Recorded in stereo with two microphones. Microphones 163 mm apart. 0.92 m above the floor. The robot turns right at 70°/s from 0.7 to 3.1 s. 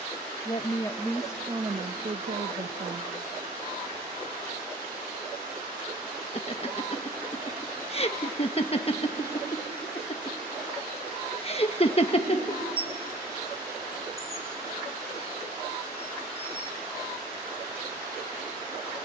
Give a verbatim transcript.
Let me at least tell him a good day before.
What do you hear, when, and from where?
0.5 s a woman speaking: 145° left, 0.6 m; by 3.1 s 50° right, 0.6 m
6.3 s laughter: 35° left (ahead or behind), 1.3 m
12.8 s a squeak: 40° left (ahead or behind), 2.5 m